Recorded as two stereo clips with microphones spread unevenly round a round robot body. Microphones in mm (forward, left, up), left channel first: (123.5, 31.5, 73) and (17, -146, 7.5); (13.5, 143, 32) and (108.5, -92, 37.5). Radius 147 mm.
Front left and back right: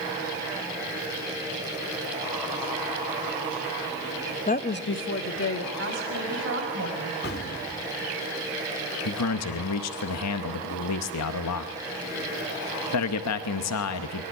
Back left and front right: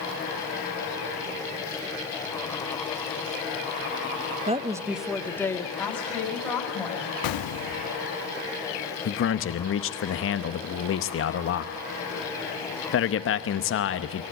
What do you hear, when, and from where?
4.5 s a woman speaking: 5° right, 1.0 m; by 5.7 s 35° left, 2.0 m
5.8 s a woman speaking: 160° right, 6 m
7.2 s an explosion: 115° left, 0.7 m
9.1 s a man speaking: 75° left, 0.9 m